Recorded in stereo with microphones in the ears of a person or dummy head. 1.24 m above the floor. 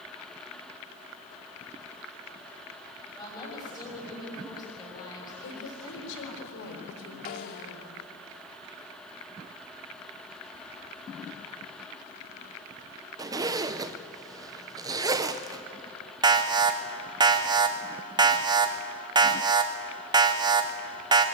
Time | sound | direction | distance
3.2 | a woman speaking | 20° left (ahead or behind) | 6.5 m
5.4 | a woman speaking | 65° left (ahead or behind) | 4.5 m
7.2 | a snare drum | 35° left (ahead or behind) | 0.9 m
13.2 | a zipper | 20° right (ahead or behind) | 0.6 m
16.2 | an alarm | 25° right (ahead or behind) | 0.9 m